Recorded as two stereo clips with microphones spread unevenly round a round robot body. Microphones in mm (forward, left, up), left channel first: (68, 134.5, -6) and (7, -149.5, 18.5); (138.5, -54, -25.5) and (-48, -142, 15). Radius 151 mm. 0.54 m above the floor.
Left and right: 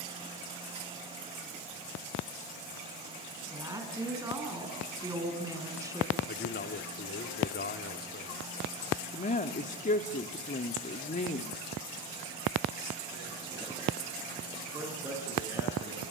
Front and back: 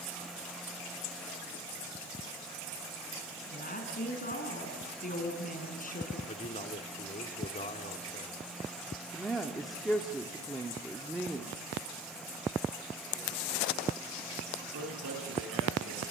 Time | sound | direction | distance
3.5 | a woman speaking | 25° right | 5 m
6.3 | a man speaking | 55° left | 1.4 m
9.1 | a woman speaking | 95° left | 1.0 m
14.6 | a man speaking | 175° left | 8.5 m